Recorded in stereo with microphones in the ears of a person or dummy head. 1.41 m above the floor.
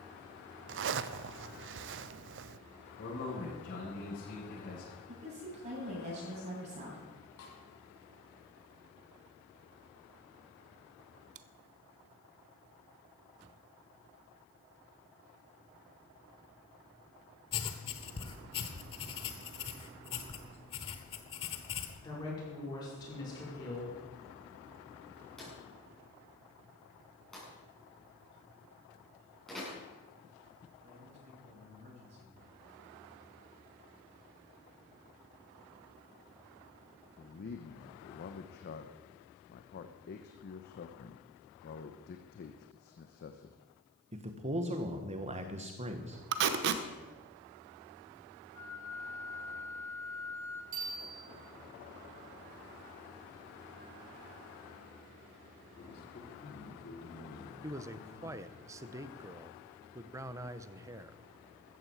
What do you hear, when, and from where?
0.7 s a zipper: 50° right (ahead or behind), 0.5 m
3.0 s a man speaking: 65° left (ahead or behind), 8 m
5.1 s a woman speaking: 40° right (ahead or behind), 8.5 m
7.4 s a snare drum: 80° left, 4.5 m
11.3 s chewing: 40° right (ahead or behind), 0.7 m
17.5 s writing: 25° left (ahead or behind), 1.2 m
22.0 s a woman speaking: 20° left (ahead or behind), 5 m
25.4 s a drawer: centre (ahead or behind), 7.5 m
30.8 s a man speaking: 40° right (ahead or behind), 9.5 m
37.2 s a man speaking: 50° left (ahead or behind), 0.9 m
44.1 s a man speaking: 30° right (ahead or behind), 1.5 m
46.3 s tape being pulled: 60° right (ahead or behind), 1.1 m
48.5 s a flute: 15° left (ahead or behind), 1.9 m
50.7 s a bicycle bell: 70° right (ahead or behind), 6.5 m
55.8 s a man speaking: 50° left (ahead or behind), 3 m
57.6 s a man speaking: 15° right (ahead or behind), 0.7 m